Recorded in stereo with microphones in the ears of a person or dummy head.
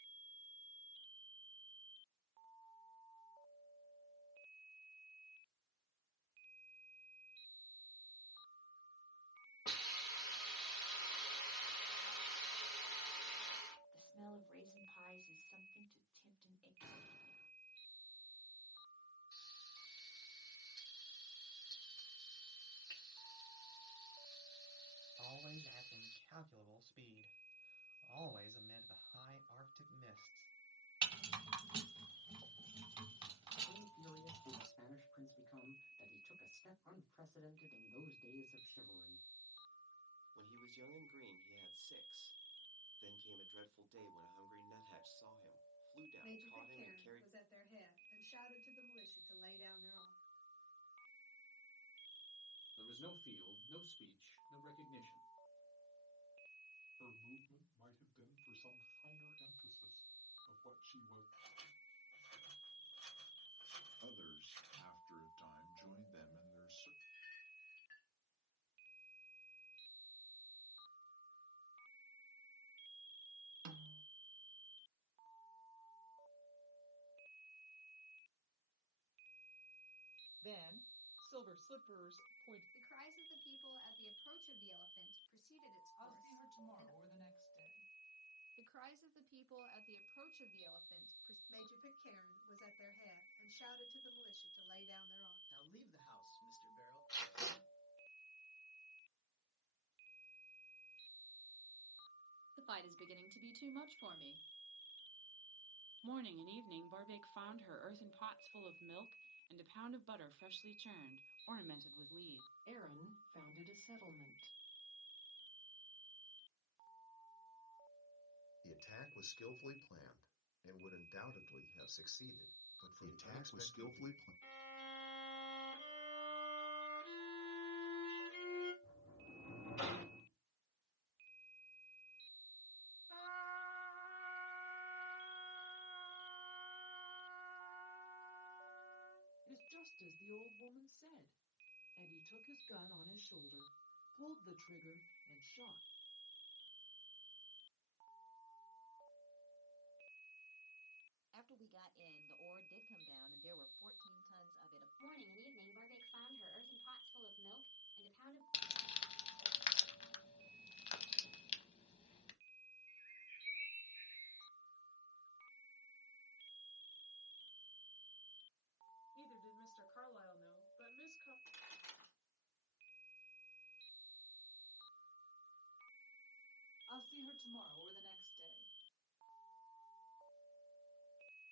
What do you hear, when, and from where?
9.7 s a hiss: 45° left (ahead or behind), 1.6 m
13.9 s a woman speaking: centre (ahead or behind), 1.3 m
16.8 s an explosion: centre (ahead or behind), 1.4 m
19.3 s frying: 15° left (ahead or behind), 1.0 m
25.2 s a man speaking: 25° right (ahead or behind), 0.9 m
31.0 s a rattle: 25° right (ahead or behind), 0.9 m
33.7 s a man speaking: centre (ahead or behind), 1.3 m
40.4 s a man speaking: 60° right (ahead or behind), 0.8 m
46.2 s a woman speaking: 20° left (ahead or behind), 2 m
52.8 s a man speaking: 20° left (ahead or behind), 0.8 m
57.0 s a man speaking: 30° left (ahead or behind), 1.9 m
61.3 s scissors: 45° right (ahead or behind), 1.3 m
64.0 s a man speaking: 65° right (ahead or behind), 1.0 m
67.0 s a clink: 50° left (ahead or behind), 1.0 m
73.7 s a snare drum: 60° right (ahead or behind), 0.9 m
80.4 s a woman speaking: 25° right (ahead or behind), 0.6 m
82.7 s a woman speaking: 65° left (ahead or behind), 1.1 m
86.0 s a woman speaking: 15° left (ahead or behind), 2 m
88.6 s a woman speaking: 75° right (ahead or behind), 0.5 m
91.5 s a woman speaking: 80° left, 0.8 m
95.5 s a man speaking: 60° left (ahead or behind), 1.4 m
97.1 s tape being pulled: 25° left (ahead or behind), 1.3 m
102.6 s a woman speaking: 55° right (ahead or behind), 0.7 m
106.0 s a woman speaking: 60° right (ahead or behind), 0.6 m
112.7 s a woman speaking: 30° right (ahead or behind), 1.0 m
118.6 s a man speaking: 75° left (ahead or behind), 0.6 m
123.0 s a man speaking: 75° left (ahead or behind), 0.8 m
124.4 s a violin: 30° left (ahead or behind), 1.3 m
128.8 s a sliding door: 30° left (ahead or behind), 1.7 m
133.1 s a trumpet: 45° right (ahead or behind), 0.9 m
139.5 s a woman speaking: 50° left (ahead or behind), 0.9 m
151.3 s a woman speaking: 80° right, 0.6 m
155.0 s a woman speaking: 45° left (ahead or behind), 1.6 m
158.5 s crumpling: 35° left (ahead or behind), 0.5 m
162.9 s a bird: 80° right, 1.5 m
169.2 s a woman speaking: 60° left (ahead or behind), 1.8 m
171.4 s a pop: 45° left (ahead or behind), 1.9 m
176.9 s a woman speaking: 25° left (ahead or behind), 1.8 m